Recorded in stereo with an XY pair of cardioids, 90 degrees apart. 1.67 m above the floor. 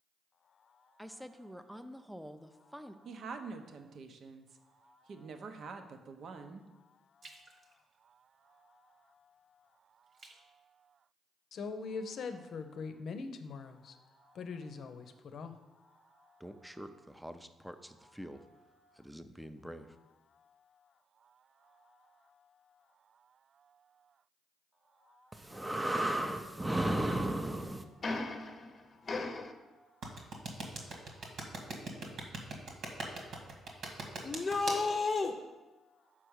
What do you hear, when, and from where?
1.0 s a woman speaking: straight ahead, 0.5 m
3.0 s a woman speaking: 60° right, 0.8 m
7.2 s a splash: 50° right, 1.2 m
11.5 s a woman speaking: 65° left, 0.7 m
16.4 s a man speaking: 5° right, 0.5 m
25.3 s breathing: 10° right, 0.6 m
28.0 s ticking: 40° left, 0.7 m
30.0 s a clap: 65° right, 1.5 m
34.2 s a shout: 30° left, 0.7 m